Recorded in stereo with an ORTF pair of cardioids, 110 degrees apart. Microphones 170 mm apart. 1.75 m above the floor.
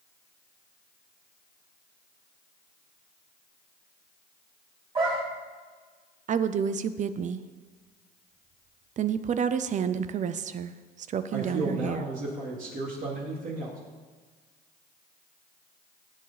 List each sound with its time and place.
5.0 s a dog barking: 30° right, 4 m
6.3 s a woman speaking: 45° right, 0.6 m
11.3 s a man speaking: 55° right, 4 m